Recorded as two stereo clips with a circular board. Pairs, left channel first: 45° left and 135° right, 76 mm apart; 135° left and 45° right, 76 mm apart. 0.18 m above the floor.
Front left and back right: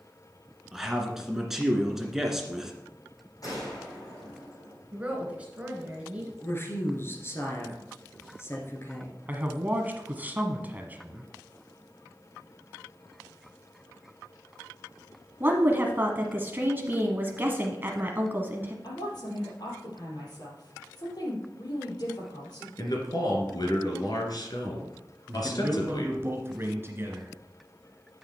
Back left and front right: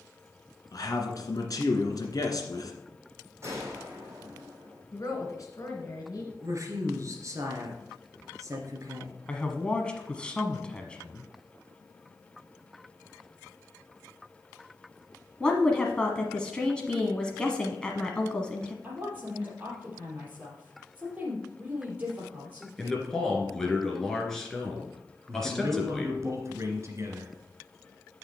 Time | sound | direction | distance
0.7 | a man speaking | 140° left | 1.8 m
3.4 | a gunshot | 10° left | 4 m
4.9 | a woman speaking | 155° left | 2.5 m
6.4 | a woman speaking | 10° right | 2.5 m
9.3 | a man speaking | 165° right | 1.1 m
15.4 | a woman speaking | 160° right | 1.1 m
18.8 | a woman speaking | 25° left | 5 m
22.8 | a man speaking | 50° left | 2.5 m
25.3 | a man speaking | 85° right | 2 m